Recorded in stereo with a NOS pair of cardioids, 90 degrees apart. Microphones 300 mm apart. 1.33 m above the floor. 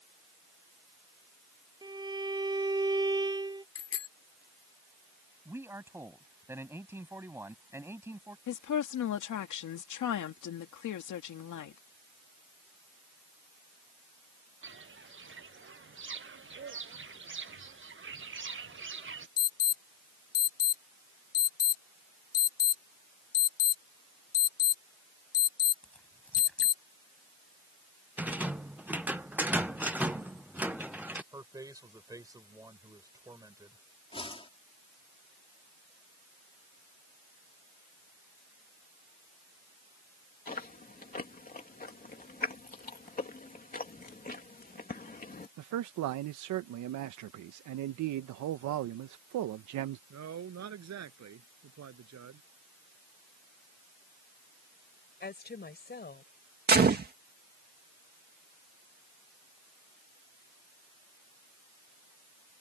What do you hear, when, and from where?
1.8 s a violin: 15° right
3.8 s a bicycle bell: 60° left
5.5 s a man speaking: 5° right
8.5 s a woman speaking: 65° left
14.6 s footsteps: 40° right
19.4 s an alarm: 45° left
25.8 s a crack: 5° left
28.2 s a rattle: 5° right
31.3 s a man speaking: 10° right
34.1 s a whoosh: 15° left
40.5 s chewing: 30° left
45.6 s a man speaking: 70° right
50.1 s a man speaking: 55° right
55.2 s a woman speaking: 30° left
56.7 s a gunshot: 30° right